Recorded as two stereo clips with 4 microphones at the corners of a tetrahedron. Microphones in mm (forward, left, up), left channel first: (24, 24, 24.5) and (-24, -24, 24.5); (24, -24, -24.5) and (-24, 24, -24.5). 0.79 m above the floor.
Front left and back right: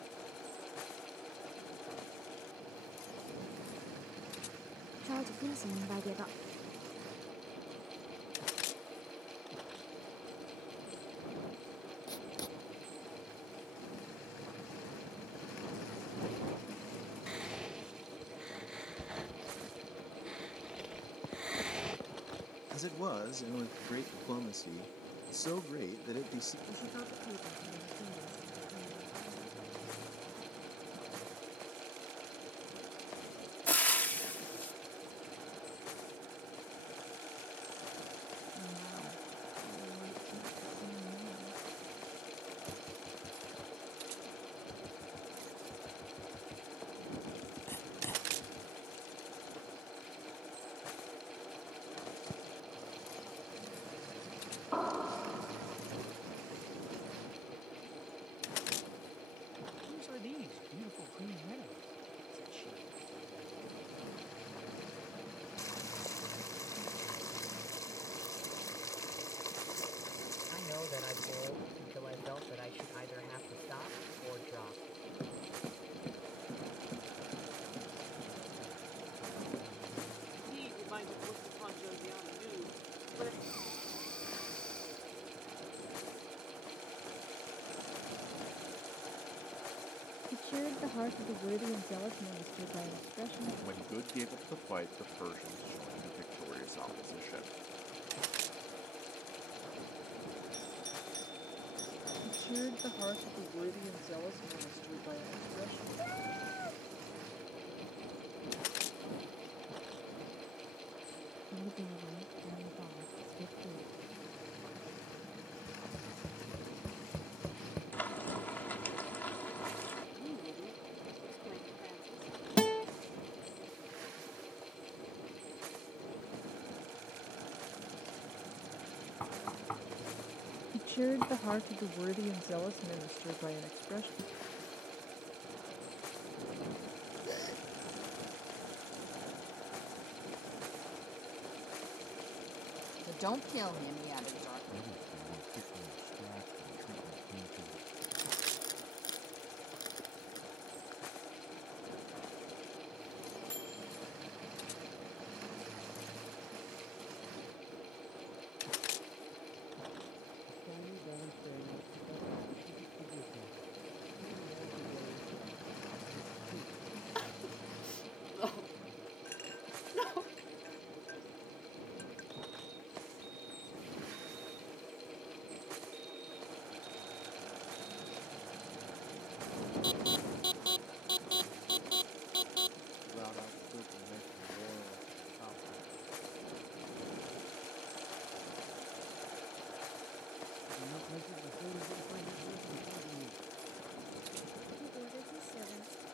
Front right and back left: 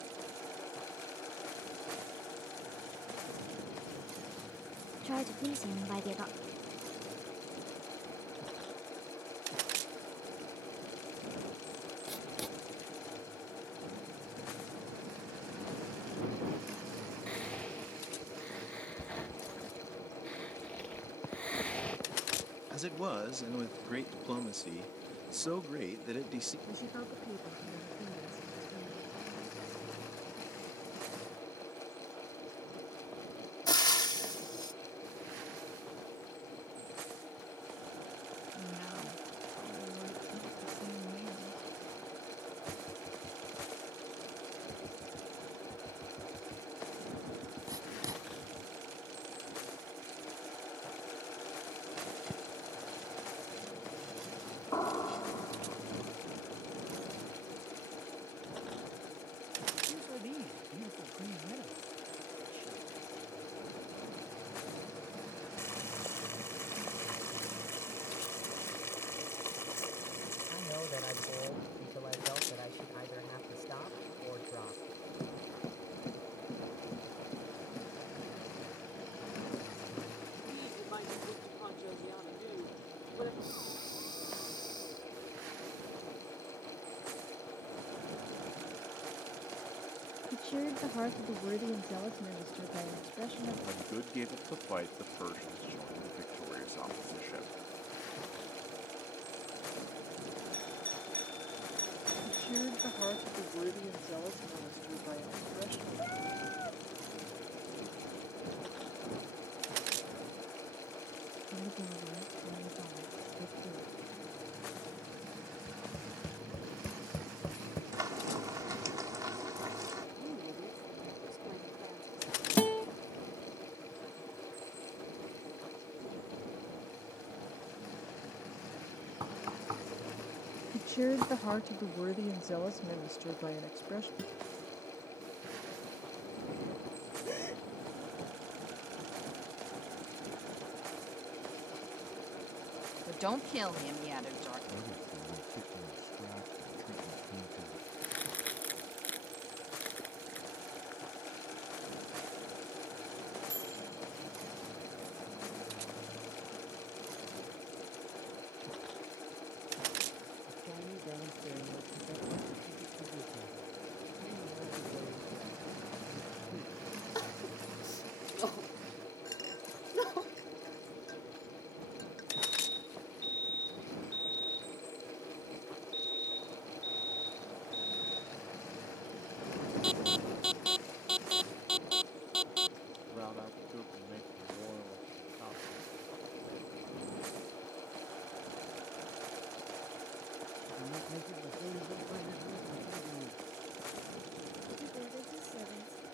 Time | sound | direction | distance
5.0 | a woman speaking | 150° right | ?
12.1 | writing | 50° left | ?
17.3 | whispering | 80° right | ?
21.0 | footsteps | 25° left | ?
22.7 | a man speaking | 55° left | ?
26.7 | a woman speaking | 5° right | ?
33.7 | frying | 20° right | ?
38.5 | a woman speaking | 60° left | ?
42.7 | tapping | 100° left | ?
47.7 | writing | 100° left | ?
52.0 | a drawer | 55° left | ?
54.7 | an explosion | 50° right | ?
59.9 | a man speaking | 155° left | ?
65.6 | boiling | 5° left | ?
70.5 | a man speaking | 25° right | ?
75.2 | footsteps | 20° right | ?
80.5 | a woman speaking | 55° right | ?
83.4 | breathing | 30° right | ?
90.3 | a woman speaking | 15° left | ?
93.6 | a man speaking | 5° left | ?
100.5 | a doorbell | 30° left | ?
102.2 | a woman speaking | 5° left | ?
106.0 | a cat meowing | 5° right | ?
111.5 | a woman speaking | 65° right | ?
115.7 | tapping | 70° right | ?
117.9 | frying | 105° left | ?
120.2 | a woman speaking | 115° left | ?
122.6 | a guitar | 10° right | ?
129.2 | knocking | 110° left | ?
130.7 | a woman speaking | 10° right | ?
134.2 | a guitar | 30° left | ?
137.2 | a gasp | 10° left | ?
143.1 | a woman speaking | 60° left | ?
144.7 | a man speaking | 5° right | ?
147.9 | a crack | 20° left | ?
153.5 | a microwave | 10° right | ?
160.5 | a man speaking | 55° left | ?
167.2 | crying | 30° right | ?
169.2 | a clink | 10° right | ?
172.3 | a fire alarm | 25° left | ?
179.8 | an alarm | 55° left | ?
183.1 | a man speaking | 60° left | ?
190.8 | a man speaking | 65° left | ?
194.8 | a woman speaking | 95° left | ?